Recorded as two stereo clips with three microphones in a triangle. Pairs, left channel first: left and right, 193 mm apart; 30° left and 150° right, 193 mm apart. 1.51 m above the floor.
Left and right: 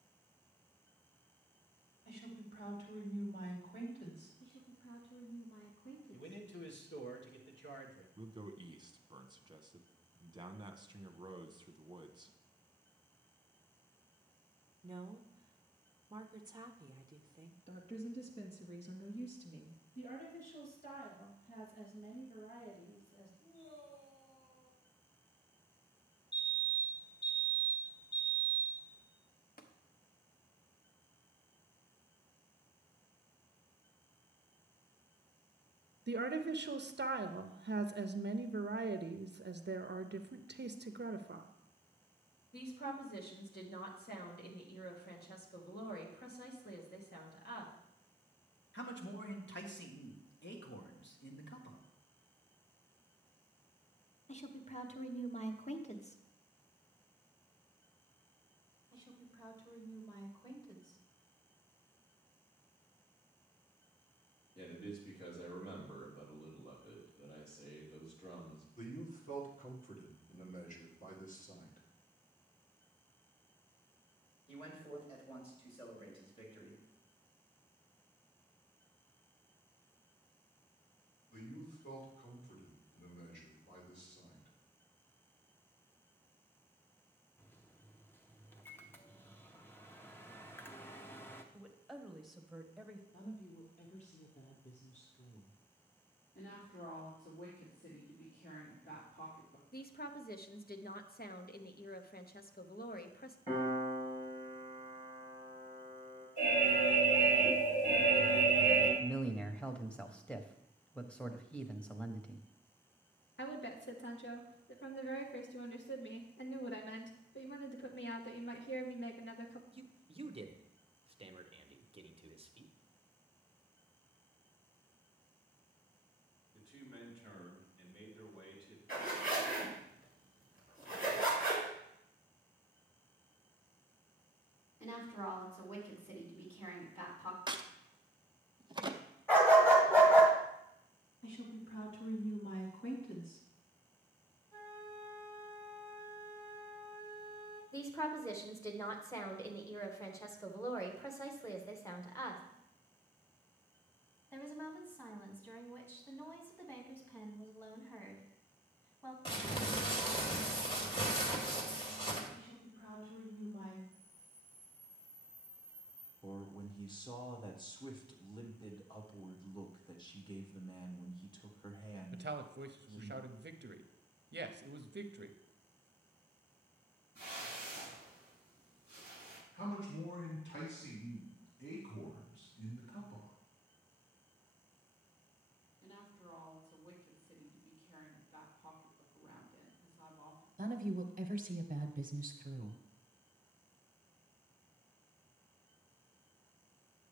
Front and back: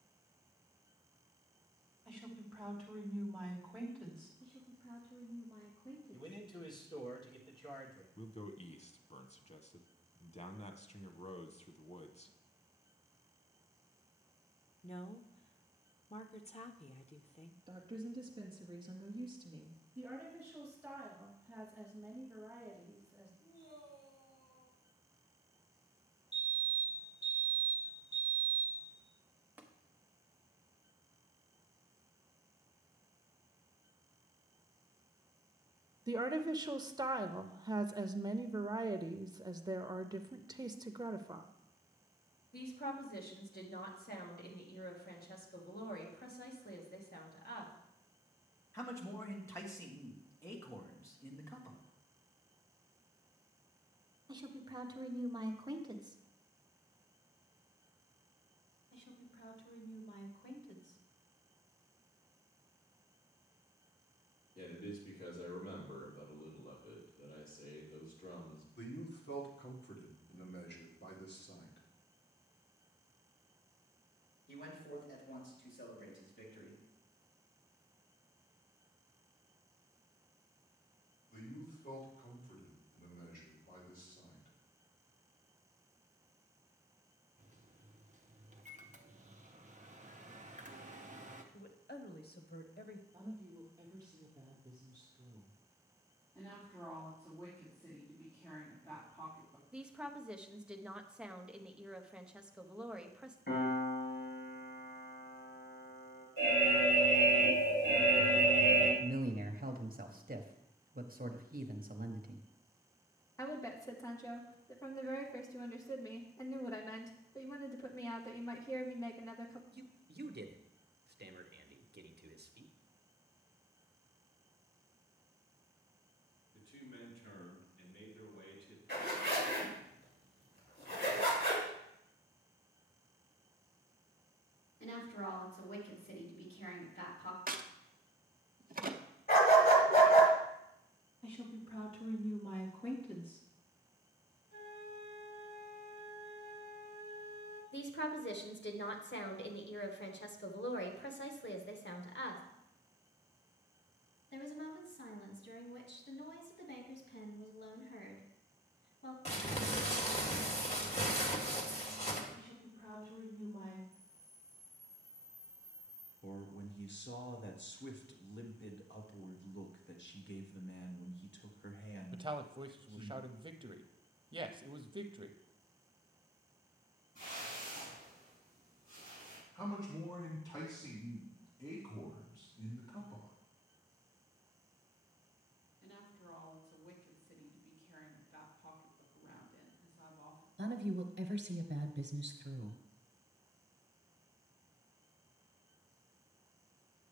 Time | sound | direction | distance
2.0 | a woman speaking | 115° left | 3 m
4.4 | a woman speaking | 95° left | 1.4 m
6.1 | a man speaking | 95° left | 1.6 m
8.2 | a man speaking | 25° right | 0.9 m
14.8 | a woman speaking | 25° right | 0.5 m
17.7 | a woman speaking | 145° left | 1.7 m
19.9 | a woman speaking | 130° left | 3.5 m
23.4 | a man speaking | 45° left | 3.5 m
26.3 | a fire alarm | 30° left | 3.5 m
29.6 | tapping | 130° left | 0.8 m
36.1 | a woman speaking | 80° right | 0.5 m
42.5 | a woman speaking | 60° left | 1.8 m
48.7 | a man speaking | 105° left | 1.5 m
54.3 | a woman speaking | 145° left | 0.9 m
58.9 | a woman speaking | 25° left | 1.9 m
64.5 | a man speaking | 65° left | 3.5 m
68.8 | a man speaking | 45° left | 1.8 m
74.5 | a man speaking | 30° left | 3.5 m
81.3 | a man speaking | 70° left | 4.5 m
87.4 | a microwave | 170° left | 0.7 m
91.5 | a woman speaking | straight ahead | 1.1 m
93.1 | a woman speaking | 140° left | 1.1 m
96.3 | a woman speaking | 100° left | 3 m
99.7 | a woman speaking | 125° left | 0.8 m
103.5 | a piano | 30° left | 4.5 m
106.4 | an alarm | 40° left | 3 m
109.0 | a man speaking | 175° left | 1.0 m
113.4 | a woman speaking | 100° left | 1.4 m
119.7 | a man speaking | 145° right | 0.9 m
126.5 | a man speaking | 25° left | 3.5 m
128.9 | a zipper | 55° left | 3.5 m
134.8 | a woman speaking | 40° left | 3.5 m
137.5 | a crack | 150° right | 0.6 m
139.3 | a dog barking | 10° left | 2 m
141.2 | a woman speaking | 90° left | 3 m
144.5 | a flute | 15° left | 1.9 m
147.7 | a woman speaking | 15° left | 1.2 m
154.3 | a woman speaking | 10° left | 1.8 m
159.2 | crumpling | 50° left | 1.5 m
162.3 | a woman speaking | 65° left | 3.5 m
163.9 | a camera shutter | 35° left | 1.6 m
166.2 | a man speaking | 25° left | 1.4 m
172.1 | a man speaking | 85° right | 0.7 m
177.2 | a whoosh | 70° left | 5.5 m
179.5 | a man speaking | 100° left | 2.5 m
185.8 | a woman speaking | 35° left | 3 m
190.6 | a woman speaking | 135° right | 1.0 m